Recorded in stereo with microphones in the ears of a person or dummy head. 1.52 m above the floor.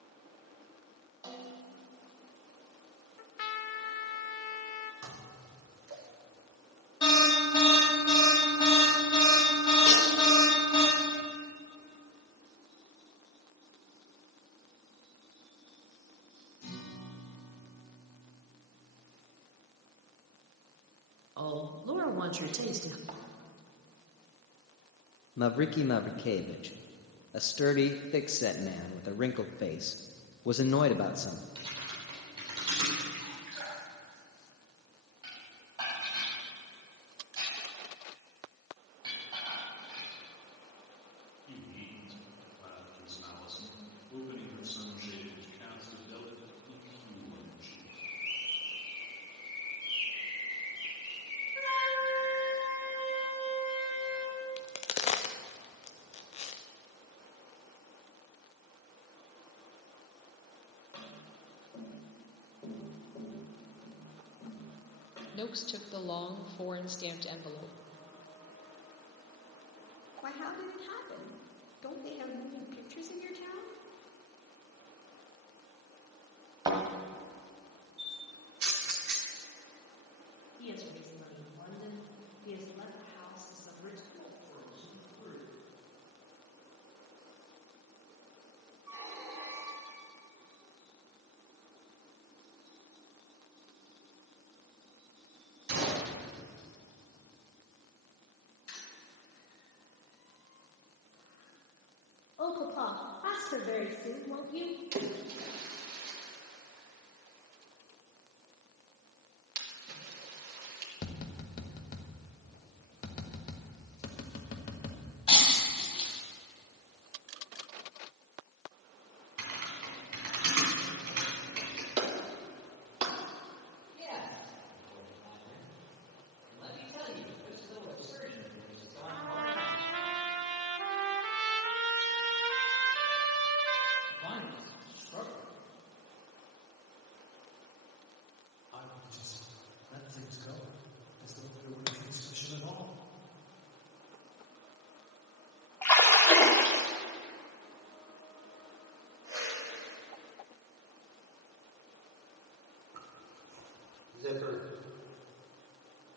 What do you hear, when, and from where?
1.2 s a snare drum: 20° right (ahead or behind), 2.0 m
3.2 s a trumpet: 45° left (ahead or behind), 0.7 m
5.0 s dishes clattering: 75° right (ahead or behind), 2.5 m
7.0 s an alarm: 25° left (ahead or behind), 4.5 m
9.9 s a snare drum: 50° left (ahead or behind), 3 m
16.6 s a guitar: 55° left (ahead or behind), 4 m
21.4 s a woman speaking: 75° right (ahead or behind), 1.0 m
23.1 s a thud: 40° right (ahead or behind), 3 m
25.4 s a man speaking: 60° left (ahead or behind), 0.5 m
31.6 s typing on a keyboard: 25° right (ahead or behind), 4 m
33.1 s dripping: 40° right (ahead or behind), 5 m
35.2 s dishes clattering: 25° right (ahead or behind), 6 m
41.5 s a man speaking: 20° left (ahead or behind), 3 m
47.9 s a bird: 25° left (ahead or behind), 3.5 m
51.5 s a flute: 10° left (ahead or behind), 5.5 m
54.6 s a crack: 35° left (ahead or behind), 0.6 m
60.9 s tapping: 15° left (ahead or behind), 5 m
65.3 s a woman speaking: 25° left (ahead or behind), 1.0 m
70.2 s a woman speaking: 55° left (ahead or behind), 1.4 m
76.7 s a thud: 15° right (ahead or behind), 1.6 m
78.0 s a camera shutter: 45° right (ahead or behind), 1.5 m
80.6 s a woman speaking: 85° left, 2 m
84.1 s a man speaking: 25° left (ahead or behind), 5 m
88.9 s a squeak: 10° right (ahead or behind), 1.5 m
95.7 s a gunshot: 50° right (ahead or behind), 3 m
98.7 s a squeak: 80° left, 4 m
102.4 s a woman speaking: 45° left (ahead or behind), 1.2 m
104.9 s a splash: 55° right (ahead or behind), 2.5 m
111.0 s tapping: 45° left (ahead or behind), 1.2 m
115.3 s breaking glass: 30° left (ahead or behind), 2 m
119.4 s typing on a keyboard: 45° right (ahead or behind), 2.5 m
122.0 s a clap: 35° right (ahead or behind), 2 m
123.9 s a man speaking: centre (ahead or behind), 6 m
129.1 s a trumpet: 60° right (ahead or behind), 2 m
134.1 s a man speaking: 30° left (ahead or behind), 1.8 m
138.7 s a man speaking: 40° left (ahead or behind), 3 m
141.9 s chopping: 25° left (ahead or behind), 0.6 m
145.8 s a splash: 10° left (ahead or behind), 1.9 m
149.2 s a whoosh: 15° right (ahead or behind), 4 m
152.9 s a zipper: 50° right (ahead or behind), 2 m